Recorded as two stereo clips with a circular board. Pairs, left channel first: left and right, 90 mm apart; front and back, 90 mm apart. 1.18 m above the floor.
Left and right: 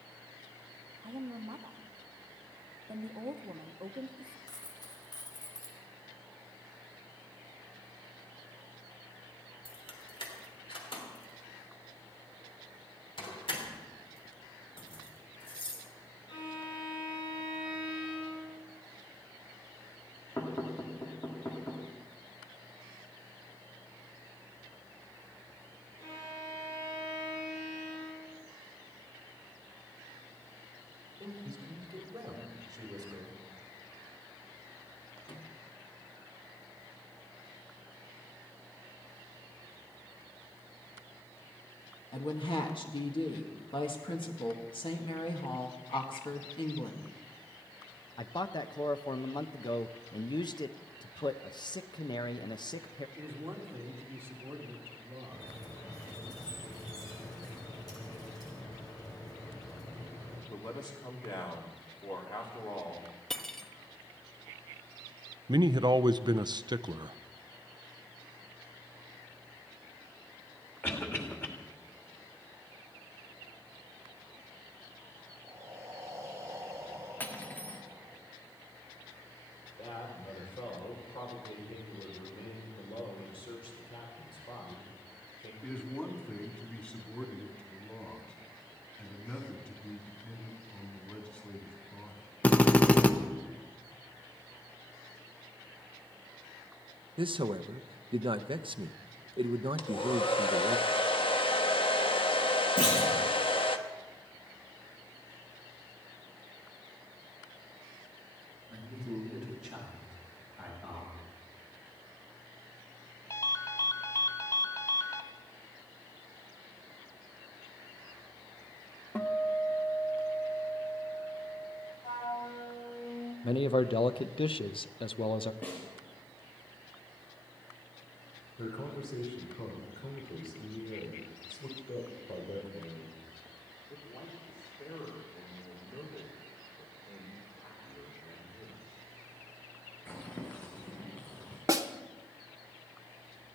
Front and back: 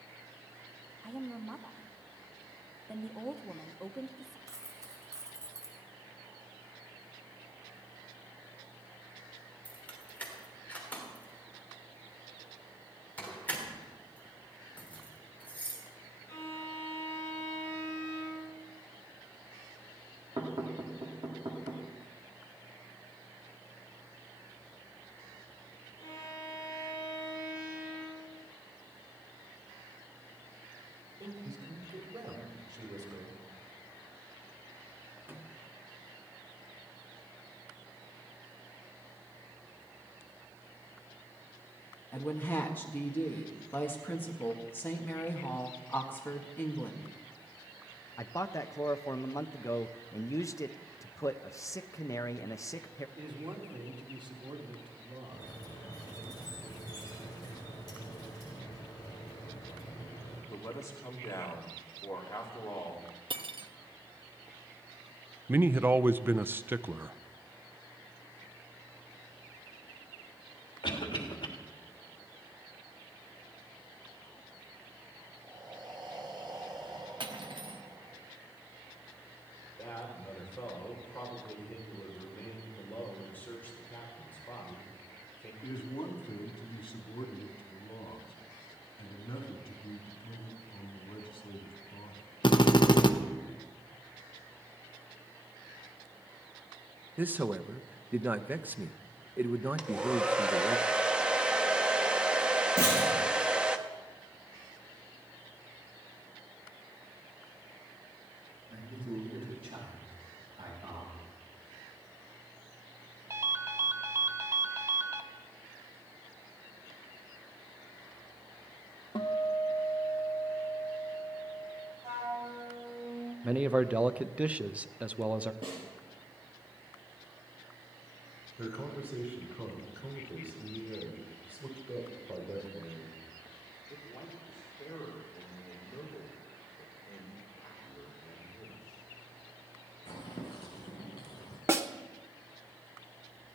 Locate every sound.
1.0 s a woman speaking: 90° right, 1.0 m
4.5 s a dropped coin: 130° left, 2.5 m
9.7 s keys jangling: 70° left, 3 m
16.3 s a violin: 60° left, 4 m
20.4 s knocking: 145° left, 2 m
26.0 s a violin: 45° left, 9.5 m
31.2 s a man speaking: 140° right, 4 m
35.3 s a microwave: 115° left, 1.7 m
42.1 s a woman speaking: 65° left, 1.8 m
48.2 s a man speaking: 55° left, 0.6 m
53.2 s a man speaking: 155° right, 3 m
55.3 s a squeak: 45° left, 9 m
60.5 s a man speaking: 55° left, 3 m
63.3 s cutlery clinking: 175° left, 0.8 m
65.5 s a man speaking: 120° right, 0.5 m
70.8 s a cough: 25° left, 3 m
75.4 s breathing: 145° right, 2.5 m
77.2 s cutlery clinking: 160° left, 1.5 m
79.6 s a man speaking: 70° left, 5 m
85.6 s a man speaking: 15° left, 3 m
92.4 s a drill: 15° left, 1.0 m
97.2 s a man speaking: 110° right, 0.7 m
99.8 s a hair dryer: 100° left, 1.0 m
102.8 s a clunk: 55° left, 6 m
108.7 s a man speaking: 175° right, 9.5 m
113.3 s a ringtone: 135° left, 0.9 m
119.2 s a guitar: 20° left, 0.8 m
122.0 s a flute: 120° left, 4 m
123.4 s a man speaking: 105° left, 0.6 m
125.6 s a snare drum: 160° left, 6.5 m
128.6 s a man speaking: 110° left, 4.5 m
133.9 s a man speaking: 55° left, 3 m
140.1 s footsteps: 25° left, 5 m; by 141.6 s 30° left, 6.5 m
141.7 s a snare drum: 130° right, 1.0 m